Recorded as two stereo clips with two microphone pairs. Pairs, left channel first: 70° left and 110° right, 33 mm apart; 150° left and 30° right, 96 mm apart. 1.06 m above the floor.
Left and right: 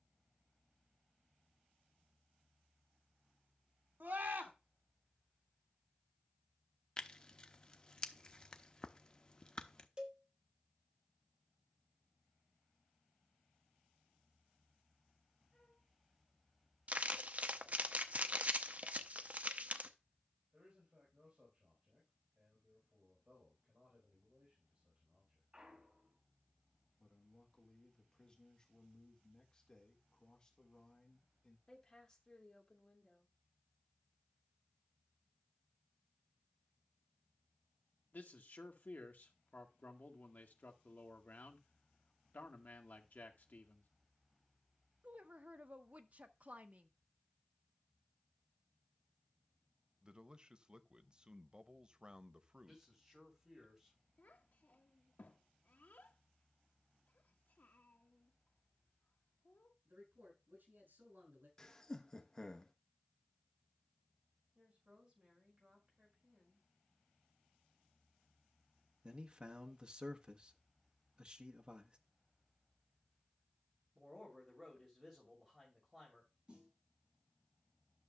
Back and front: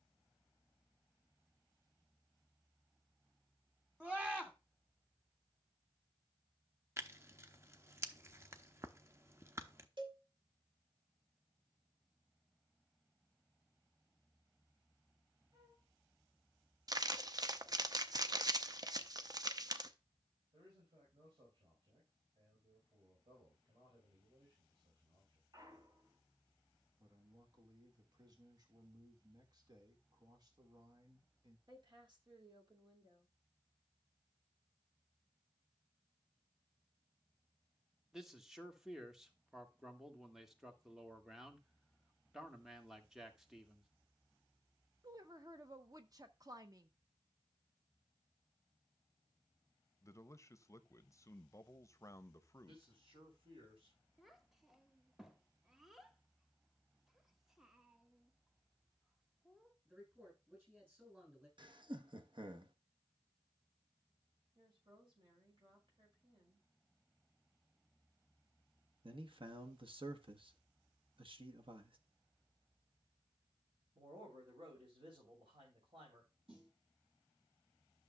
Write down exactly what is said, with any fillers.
There is in fact no such object, and therefore Othello cannot have any relation to such an object. But unluckily, the prisoners were moved next day across the Rhine. In they passed through the open window. This is sure fierce, Harp grumbled when they struck the lower ground. Darn a man like Jack Stevens. Who ever heard of a woodchuck climbing? The delicious liquid soon bubbles round the fruit. This is sure fierce. The report, which he had so long delivered. Here's Rosemary dropped her pin. Then he found the surface, a sheet of ice. Moreover, the road is visible behind the climber.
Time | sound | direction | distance
4.0 | a scream | 105° right | 2.5 m
7.0 | tearing paper | 15° left | 0.7 m
10.0 | a cowbell | 50° right | 1.3 m
15.5 | a flute | straight ahead | 5 m
16.9 | crumpling | 75° right | 0.6 m
20.5 | a man speaking | 60° right | 4.5 m
25.5 | a clunk | 55° right | 1.2 m
27.0 | a man speaking | 10° left | 1.8 m
31.7 | a woman speaking | straight ahead | 2.5 m
38.1 | a man speaking | 55° left | 1.4 m
45.0 | a woman speaking | 75° right | 0.9 m
50.0 | a man speaking | 165° right | 0.6 m
52.7 | a man speaking | 30° right | 3.5 m
54.2 | a child speaking | 55° left | 1.2 m
59.9 | a man speaking | 100° right | 6 m
61.6 | laughter | straight ahead | 1.0 m
64.5 | a woman speaking | 50° right | 6 m
69.0 | a man speaking | 50° right | 1.0 m
74.0 | a man speaking | 30° right | 3 m
76.5 | a snare drum | 50° right | 6 m